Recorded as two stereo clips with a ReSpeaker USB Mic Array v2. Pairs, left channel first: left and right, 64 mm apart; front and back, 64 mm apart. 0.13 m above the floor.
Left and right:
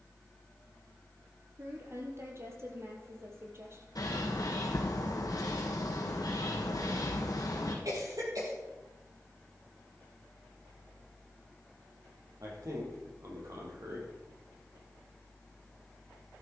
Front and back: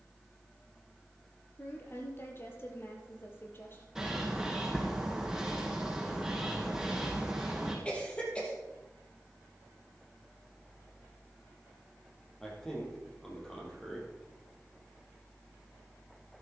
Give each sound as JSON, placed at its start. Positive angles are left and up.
{"t": 1.6, "sound": "a woman speaking", "azimuth_deg": -50, "distance_m": 3.0}
{"t": 4.0, "sound": "a bird", "azimuth_deg": 100, "distance_m": 3.0}
{"t": 7.8, "sound": "a cough", "azimuth_deg": -70, "distance_m": 4.5}
{"t": 12.4, "sound": "a man speaking", "azimuth_deg": -80, "distance_m": 5.0}